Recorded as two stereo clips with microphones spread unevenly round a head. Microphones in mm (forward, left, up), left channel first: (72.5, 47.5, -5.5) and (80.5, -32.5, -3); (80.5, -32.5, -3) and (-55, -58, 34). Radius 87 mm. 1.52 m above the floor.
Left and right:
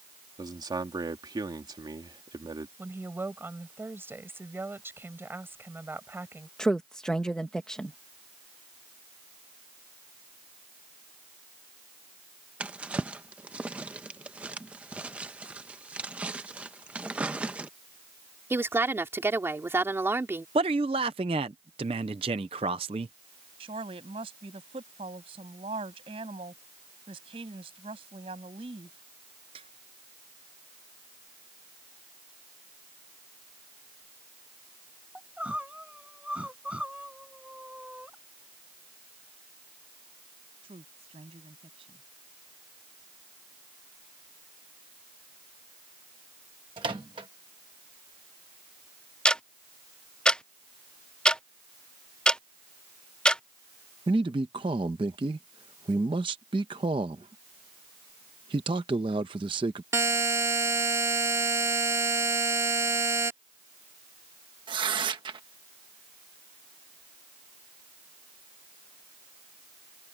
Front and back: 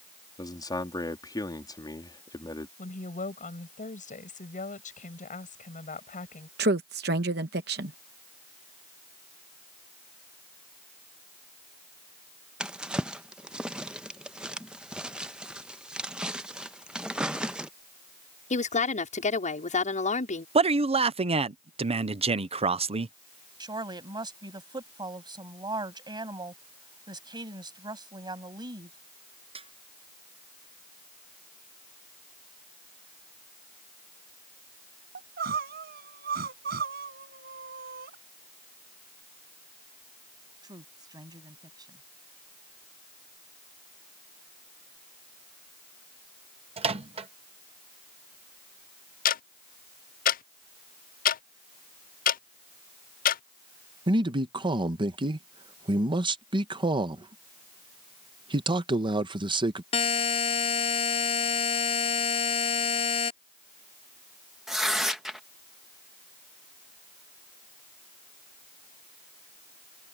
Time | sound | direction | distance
0.4 | a man speaking | 55° right | ?
2.8 | a woman speaking | 25° right | ?
6.6 | a woman speaking | straight behind | ?
12.6 | a drawer | 135° right | ?
18.5 | a woman speaking | 25° right | ?
20.6 | a man speaking | 120° right | ?
23.6 | a woman speaking | 110° right | ?
29.6 | a snare drum | 120° right | ?
35.1 | crying | 170° right | ?
40.6 | a woman speaking | 110° right | ?
46.8 | a microwave | 130° right | ?
49.2 | ticking | 15° left | ?
54.1 | a man speaking | 120° right | ?
59.9 | a buzzer | 40° right | ?
64.7 | tearing paper | 90° right | ?